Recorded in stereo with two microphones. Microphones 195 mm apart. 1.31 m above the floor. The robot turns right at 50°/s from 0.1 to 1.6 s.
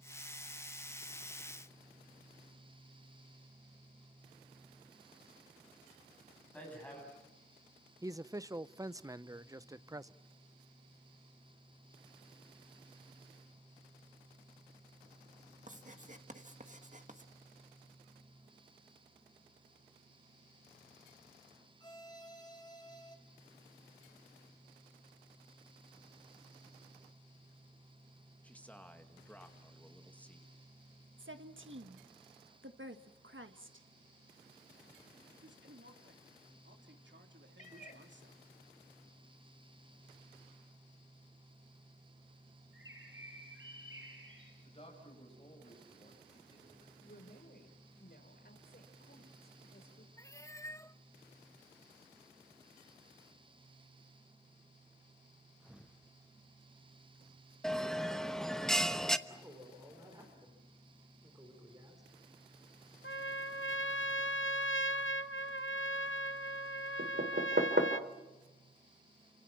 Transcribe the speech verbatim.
There you have it. He's official fence mender just at present. She sighed and dropped onto a little seat. Seventeen. The birth of Christ. Just two more things. I'll take charge of the Hindus myself. The doctor was always the one. You were married? No, at the same point. Because we...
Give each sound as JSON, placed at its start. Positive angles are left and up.
{"t": 6.5, "sound": "hammering", "side_deg": 5, "distance_m": 8.5}
{"t": 8.0, "sound": "a man speaking", "side_deg": -15, "distance_m": 0.5}
{"t": 15.7, "sound": "writing", "side_deg": -40, "distance_m": 1.4}
{"t": 21.8, "sound": "a violin", "side_deg": 20, "distance_m": 2.0}
{"t": 28.4, "sound": "a man speaking", "side_deg": 5, "distance_m": 2.0}
{"t": 31.2, "sound": "a woman speaking", "side_deg": -80, "distance_m": 1.6}
{"t": 35.3, "sound": "a man speaking", "side_deg": -70, "distance_m": 2.5}
{"t": 37.6, "sound": "a cat meowing", "side_deg": 40, "distance_m": 1.4}
{"t": 42.7, "sound": "a bird", "side_deg": -80, "distance_m": 6.5}
{"t": 44.6, "sound": "a man speaking", "side_deg": 30, "distance_m": 8.0}
{"t": 47.0, "sound": "a woman speaking", "side_deg": 55, "distance_m": 5.5}
{"t": 50.2, "sound": "a cat meowing", "side_deg": 15, "distance_m": 0.6}
{"t": 55.6, "sound": "a thud", "side_deg": -5, "distance_m": 3.0}
{"t": 57.6, "sound": "a bell", "side_deg": 0, "distance_m": 0.9}
{"t": 59.3, "sound": "a man speaking", "side_deg": -20, "distance_m": 4.5}
{"t": 63.0, "sound": "a trumpet", "side_deg": 80, "distance_m": 1.0}
{"t": 67.0, "sound": "knocking", "side_deg": -70, "distance_m": 2.5}